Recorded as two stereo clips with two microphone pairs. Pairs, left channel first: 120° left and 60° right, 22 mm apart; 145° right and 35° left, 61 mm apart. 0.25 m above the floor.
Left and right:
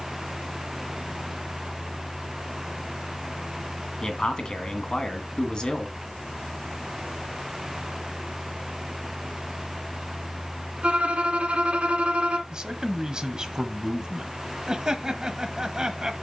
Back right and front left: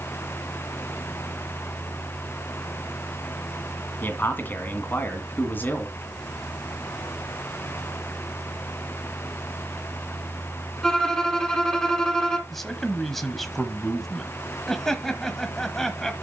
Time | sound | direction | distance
4.0 | a man speaking | 165° left | 2 m
10.8 | a violin | 65° right | 1.1 m
12.5 | a man speaking | 60° right | 1.1 m
14.7 | laughter | 65° right | 1.4 m